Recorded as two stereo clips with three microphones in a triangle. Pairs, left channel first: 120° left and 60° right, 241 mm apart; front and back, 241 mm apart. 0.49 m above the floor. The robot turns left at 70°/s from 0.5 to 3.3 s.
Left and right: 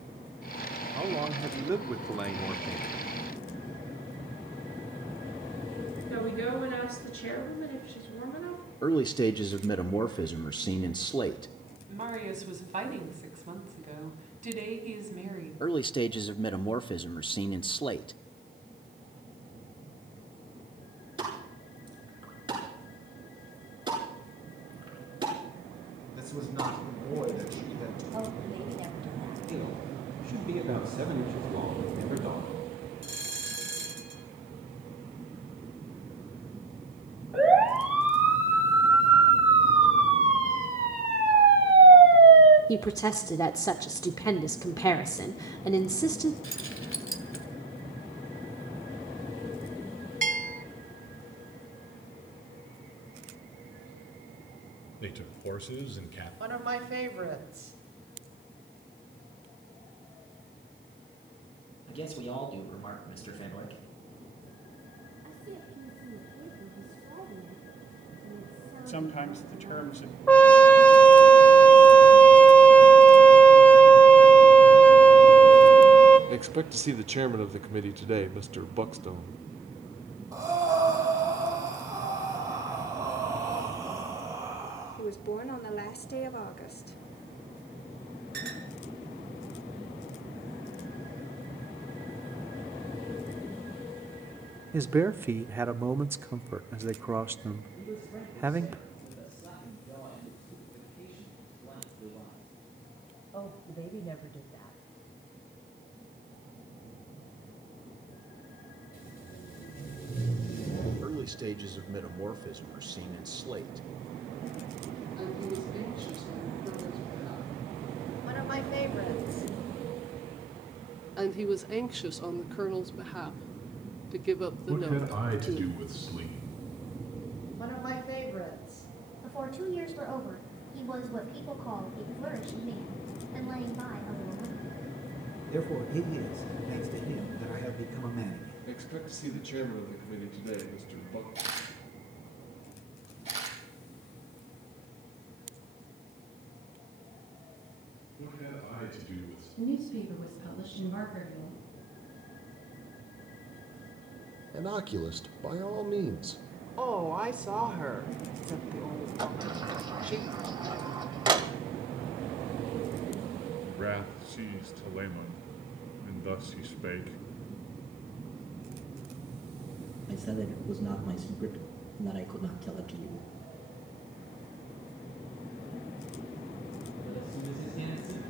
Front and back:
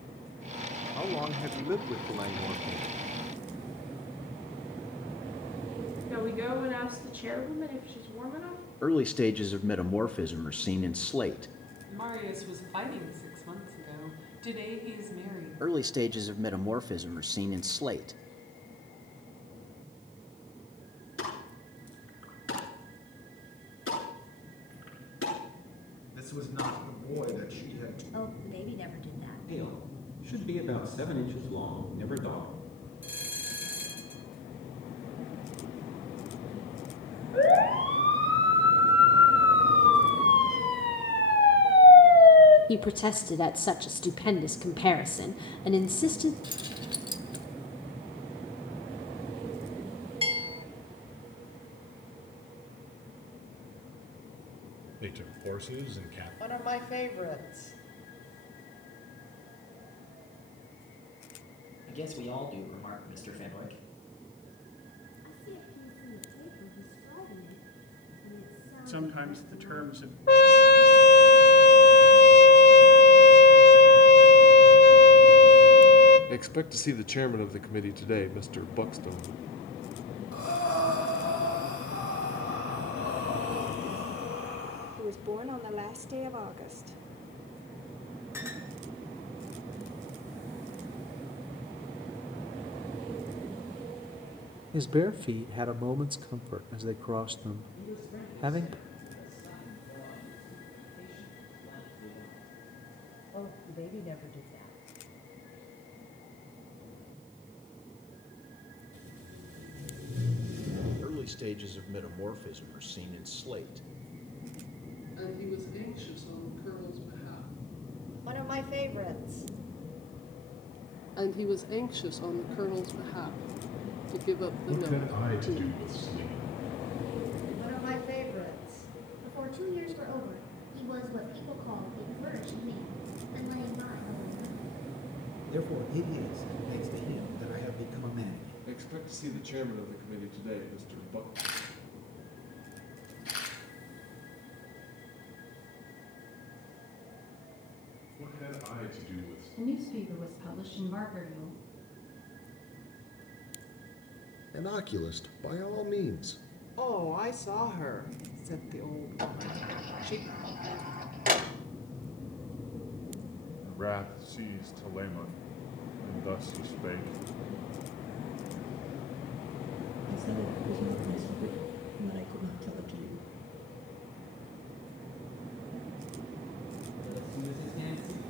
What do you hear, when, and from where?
0.9 s a man speaking: 65° right, 0.7 m; by 3.0 s 150° left, 0.7 m
6.1 s a woman speaking: 95° left, 7 m
8.8 s a man speaking: 75° left, 0.8 m
11.9 s a woman speaking: 115° right, 3 m
15.6 s a man speaking: 135° left, 0.8 m
21.2 s a pop: 10° left, 8.5 m
26.1 s a man speaking: 10° left, 6 m
28.1 s a woman speaking: 10° left, 3 m
29.5 s a man speaking: 15° right, 3.5 m
33.0 s a bell: 100° right, 1.8 m
37.3 s a siren: 30° left, 4 m; by 42.6 s 45° right, 2.5 m
42.7 s a woman speaking: 55° left, 0.8 m
46.4 s keys jangling: 110° left, 1.5 m
50.2 s a bell: 120° right, 0.6 m
55.0 s a man speaking: 145° left, 2.0 m
56.4 s a woman speaking: 50° right, 2.5 m
61.9 s a man speaking: 55° left, 6 m
65.2 s a woman speaking: 5° right, 3.5 m
68.9 s a man speaking: straight behind, 2.5 m
70.3 s a trumpet: 35° left, 1.4 m
76.3 s a man speaking: 15° right, 0.8 m
80.3 s breathing: 15° left, 8 m
85.0 s a woman speaking: 130° left, 1.2 m
88.3 s a clink: 100° right, 2.5 m
94.7 s a man speaking: 135° right, 0.8 m
97.8 s a man speaking: 40° left, 7.5 m
103.3 s a woman speaking: 50° left, 1.6 m
108.9 s tape being pulled: 170° left, 8 m
111.0 s a man speaking: 125° right, 1.6 m
115.2 s a woman speaking: 10° left, 9.5 m
118.3 s a woman speaking: 125° left, 2 m
121.2 s a woman speaking: 30° left, 0.7 m
124.7 s a man speaking: 10° left, 3.5 m
127.6 s a woman speaking: 45° left, 8 m
129.2 s a woman speaking: 150° right, 4 m
135.5 s a man speaking: 160° right, 5 m
138.7 s a man speaking: 145° left, 9.5 m
141.3 s a camera shutter: straight ahead, 4.5 m
148.2 s a man speaking: 85° left, 10 m
149.6 s a woman speaking: 90° left, 6.5 m
154.5 s a man speaking: straight ahead, 1.1 m
156.8 s a woman speaking: 20° left, 1.7 m
159.2 s a sliding door: 130° right, 1.5 m
163.6 s a man speaking: 70° right, 1.9 m
170.1 s a man speaking: 145° right, 7 m
177.1 s a man speaking: 65° left, 5 m